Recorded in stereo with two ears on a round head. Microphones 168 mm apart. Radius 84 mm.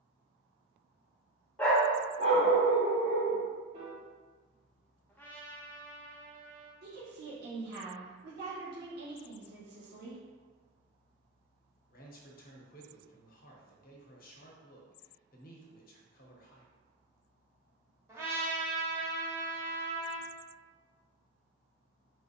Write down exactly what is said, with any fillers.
You can see it anyhow, without ever doing anything, said Cicely. Ransford turned quickly from the hearth and gave her a sharp look, beneath which her color heightened.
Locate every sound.
1.6 s a dog barking: 10° left (ahead or behind), 0.6 m; by 3.4 s 65° right (ahead or behind), 1.5 m
3.7 s a piano: 30° right (ahead or behind), 1.0 m
5.1 s a trumpet: 10° left (ahead or behind), 0.5 m
6.8 s a woman speaking: 55° right (ahead or behind), 1.1 m
11.9 s a man speaking: 45° left (ahead or behind), 0.7 m
18.1 s a trumpet: 15° right (ahead or behind), 1.0 m